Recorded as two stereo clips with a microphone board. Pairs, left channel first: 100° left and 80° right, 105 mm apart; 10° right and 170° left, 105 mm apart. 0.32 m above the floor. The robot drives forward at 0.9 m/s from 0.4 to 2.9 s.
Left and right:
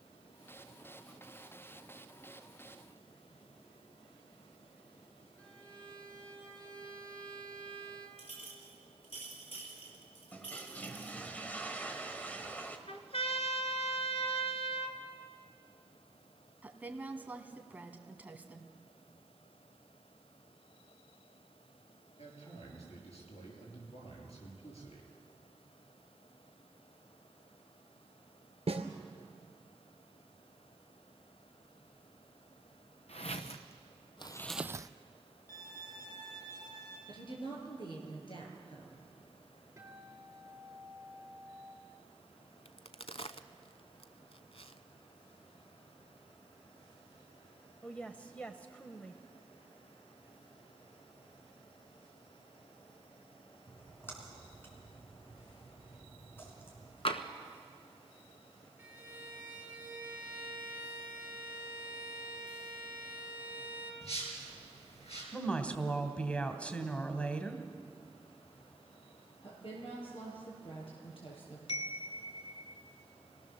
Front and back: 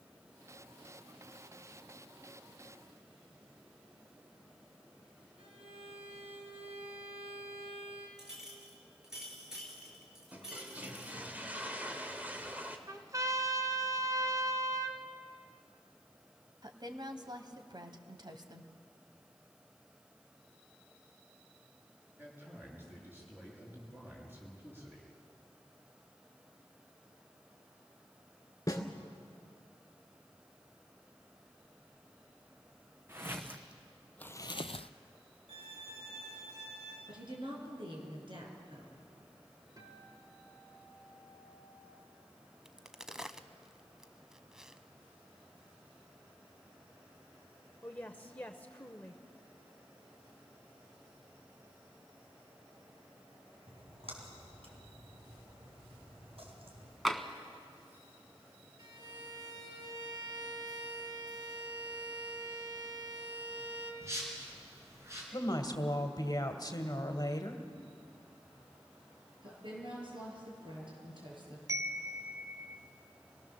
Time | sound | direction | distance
5.4 | a violin | straight behind | 4 m
8.2 | a clink | 85° left | 4.5 m
10.3 | a toilet flushing | 135° left | 1.5 m
12.9 | a trumpet | 115° left | 1.3 m
16.6 | a woman speaking | 150° right | 1.9 m
22.2 | a man speaking | 100° left | 6.5 m
28.7 | a snare drum | 70° right | 2 m
33.1 | footsteps | 105° left | 1.9 m
35.5 | a violin | 160° left | 6.5 m
37.1 | a woman speaking | 135° left | 5 m
39.8 | a guitar | 140° right | 4 m
42.6 | a crack | 85° left | 0.8 m
47.8 | a woman speaking | 45° left | 0.9 m
53.7 | a splash | 170° left | 3.5 m
57.0 | tapping | 80° left | 1.3 m
58.8 | a violin | 150° right | 3.5 m
64.0 | a whoosh | 105° left | 5 m
65.3 | a woman speaking | 25° left | 1.6 m
69.4 | a woman speaking | 130° left | 6.5 m
71.7 | a chime | 115° left | 1.4 m